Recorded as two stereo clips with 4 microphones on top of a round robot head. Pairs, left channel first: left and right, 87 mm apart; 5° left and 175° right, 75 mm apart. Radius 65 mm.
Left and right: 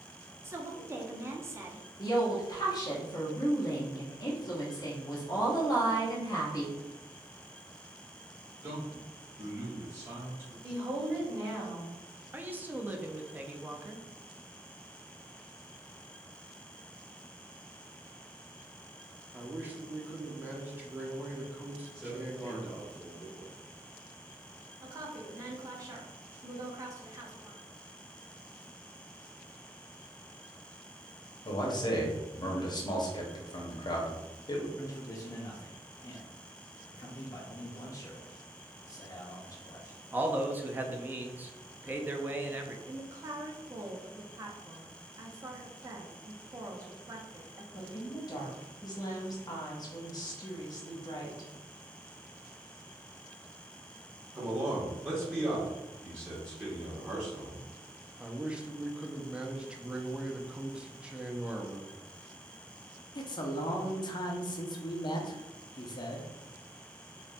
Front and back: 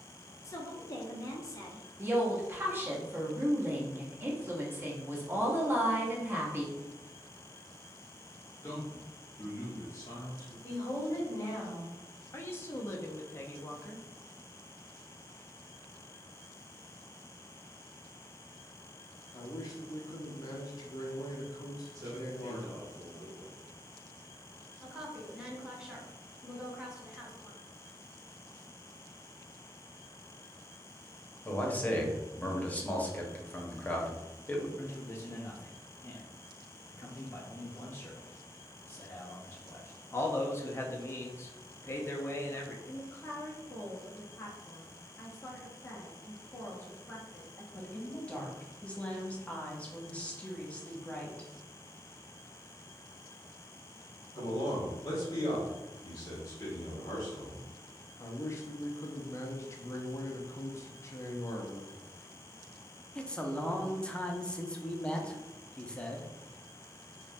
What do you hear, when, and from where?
0.4 s a woman speaking: 35° right, 0.8 m
2.0 s a woman speaking: 135° left, 1.4 m
8.6 s a man speaking: 40° right, 1.9 m
10.6 s a woman speaking: 45° right, 2.0 m
12.3 s a woman speaking: 30° right, 0.6 m
19.3 s a man speaking: 20° right, 0.8 m
21.9 s a man speaking: 165° left, 1.3 m
24.8 s a woman speaking: 95° right, 1.0 m
31.4 s a man speaking: 70° left, 1.0 m
34.8 s a man speaking: 60° left, 0.7 m
40.1 s a man speaking: 30° right, 0.6 m
42.9 s a woman speaking: 50° right, 0.9 m
47.7 s a woman speaking: 75° left, 1.3 m
54.4 s a man speaking: 30° right, 1.2 m
58.2 s a man speaking: 15° right, 0.6 m
63.1 s a man speaking: 80° left, 0.7 m